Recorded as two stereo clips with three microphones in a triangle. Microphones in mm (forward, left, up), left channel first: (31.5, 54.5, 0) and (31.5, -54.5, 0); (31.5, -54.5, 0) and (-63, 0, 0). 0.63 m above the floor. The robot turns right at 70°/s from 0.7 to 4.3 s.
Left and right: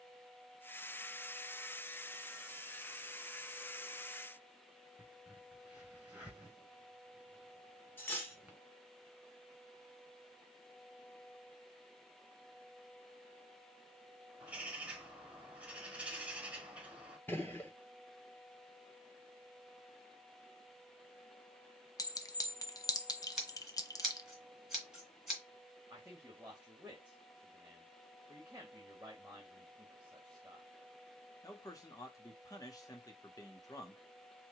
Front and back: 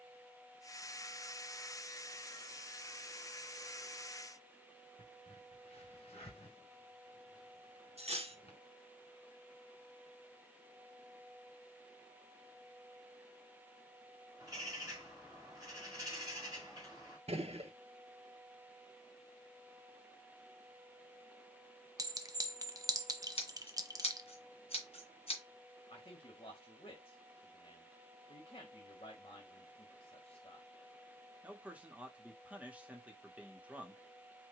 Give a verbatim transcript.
I think you have lost your wits, said the man, for you can't be in your right mind when you think of such stuff. No person ought to be punished simply for being drunk.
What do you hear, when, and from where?
5.0 s a crack: 10° right, 2 m
8.0 s cutlery clinking: 160° left, 1.1 m
14.4 s a bird: 165° right, 1.8 m
17.3 s a gunshot: 160° left, 1.0 m
22.0 s a clink: 120° left, 0.5 m
23.4 s scissors: 5° right, 2 m
25.9 s a man speaking: 25° right, 1.5 m
31.4 s a man speaking: 85° left, 1.1 m